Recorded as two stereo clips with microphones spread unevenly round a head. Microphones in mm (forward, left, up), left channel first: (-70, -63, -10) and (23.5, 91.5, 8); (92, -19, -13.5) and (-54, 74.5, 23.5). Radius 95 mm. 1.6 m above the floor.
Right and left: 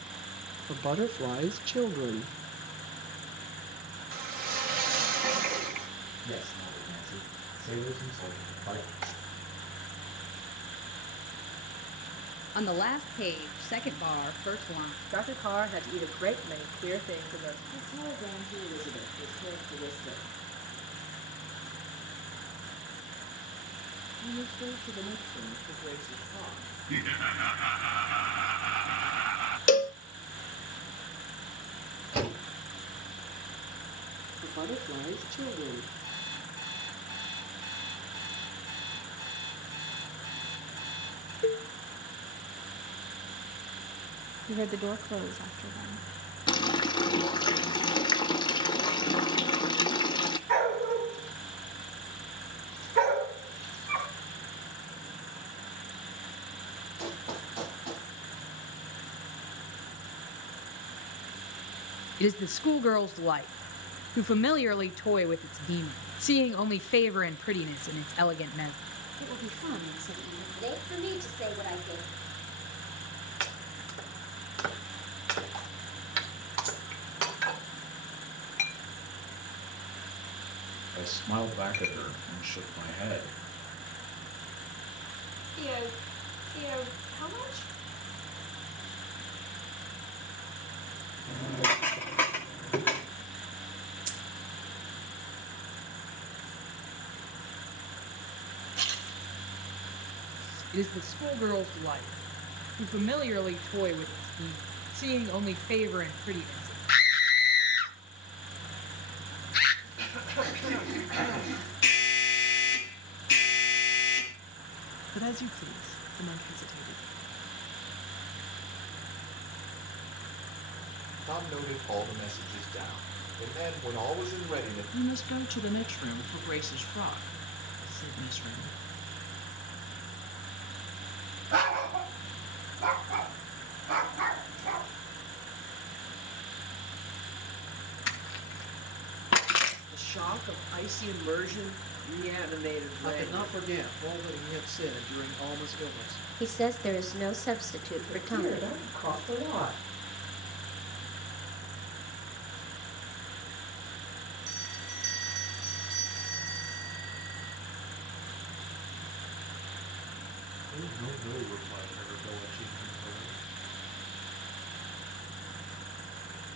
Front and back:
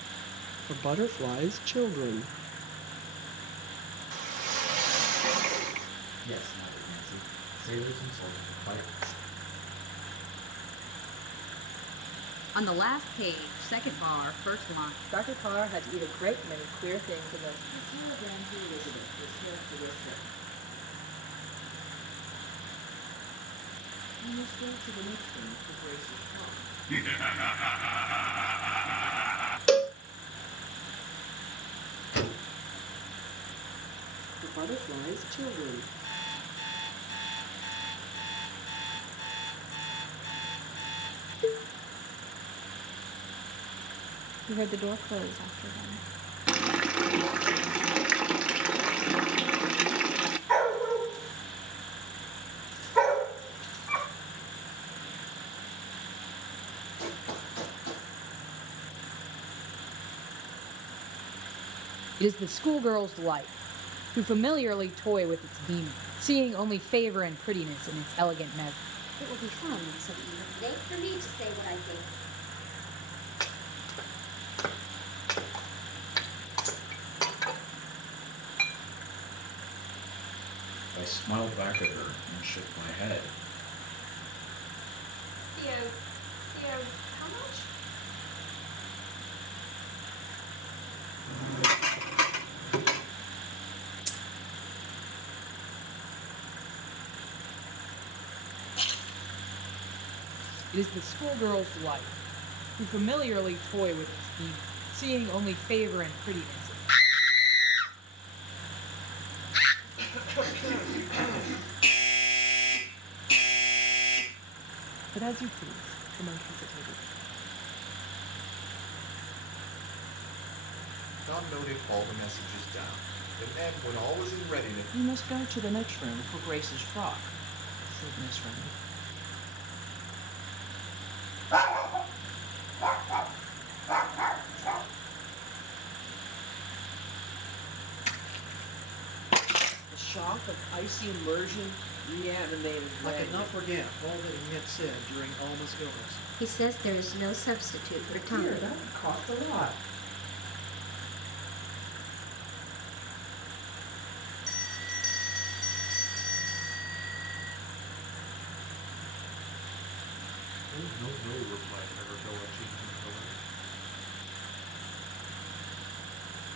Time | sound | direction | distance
0.7 | a woman speaking | 110° left | 0.9 m
4.1 | a whoosh | 100° left | 1.8 m
6.2 | a man speaking | 5° left | 7 m
9.0 | a drawer | 80° left | 3.5 m
12.6 | a woman speaking | 65° right | 0.7 m
15.1 | a woman speaking | 80° left | 3 m
17.7 | a woman speaking | 45° right | 3 m
24.2 | a woman speaking | 20° right | 3 m
26.9 | laughter | 55° left | 0.6 m
29.7 | a cowbell | 135° right | 0.7 m
32.1 | a door slam | 5° right | 7 m
34.4 | a woman speaking | 105° left | 3.5 m
36.0 | an alarm clock | 10° right | 6 m
41.4 | a cowbell | 85° right | 1.5 m
44.5 | a woman speaking | 100° left | 1.5 m
46.5 | a running tap | 170° right | 0.6 m
50.5 | a dog barking | 65° left | 2.0 m
57.0 | running footsteps | 5° left | 10 m
62.2 | a woman speaking | 145° right | 0.6 m
69.2 | a woman speaking | 75° left | 2.5 m
70.5 | a woman speaking | 10° left | 4 m
73.4 | chopping | 40° left | 3 m
76.6 | a dropped coin | 5° right | 7 m
78.6 | a clink | 130° right | 0.8 m
80.9 | a man speaking | 5° left | 3.5 m
85.6 | a woman speaking | straight ahead | 9.5 m
91.3 | dishes clattering | 40° right | 2.5 m
94.1 | a dropped coin | 65° left | 1.4 m
98.8 | a splash | 30° left | 1.9 m
100.7 | a woman speaking | 95° left | 1.4 m
106.9 | a scream | 75° right | 1.1 m
109.8 | throat clearing | 20° left | 5.5 m
111.8 | an alarm | 95° right | 2.5 m
115.2 | a woman speaking | 120° right | 1.0 m
121.2 | a man speaking | 5° right | 5.5 m
124.9 | a woman speaking | 135° right | 1.9 m
131.5 | a dog barking | 50° left | 2.5 m
138.1 | crushing | 90° right | 1.9 m
139.9 | a woman speaking | 30° left | 3 m
143.0 | a man speaking | 10° left | 2.5 m
146.4 | a woman speaking | 30° right | 1.9 m
148.1 | a woman speaking | straight ahead | 5.5 m
154.5 | a bell | 55° left | 3 m
160.7 | a man speaking | 10° right | 10 m